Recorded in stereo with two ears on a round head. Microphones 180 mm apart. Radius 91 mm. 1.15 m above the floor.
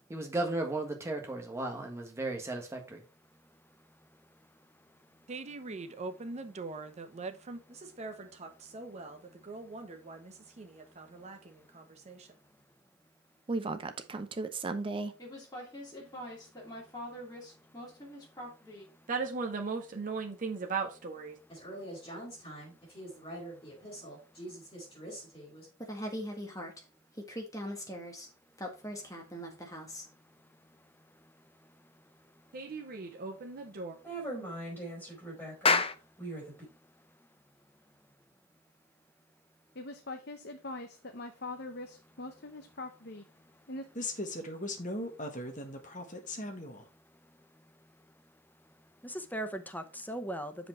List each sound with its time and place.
0.1 s a man speaking: 15° right (ahead or behind), 1.6 m
5.3 s a woman speaking: 35° right (ahead or behind), 0.9 m
7.7 s a woman speaking: 30° right (ahead or behind), 1.5 m
13.5 s a woman speaking: 25° right (ahead or behind), 0.7 m
15.2 s a woman speaking: 20° left (ahead or behind), 2.5 m
19.1 s a woman speaking: 40° right (ahead or behind), 1.6 m
21.5 s a woman speaking: 25° left (ahead or behind), 5 m
25.8 s a woman speaking: 15° left (ahead or behind), 1.8 m
32.5 s a woman speaking: 50° right (ahead or behind), 1.1 m
34.0 s a woman speaking: 10° left (ahead or behind), 5 m
35.6 s a clap: 30° left (ahead or behind), 0.6 m
39.8 s a woman speaking: 50° left (ahead or behind), 0.7 m
44.0 s a woman speaking: 40° left (ahead or behind), 1.4 m
49.0 s a woman speaking: 10° left (ahead or behind), 0.7 m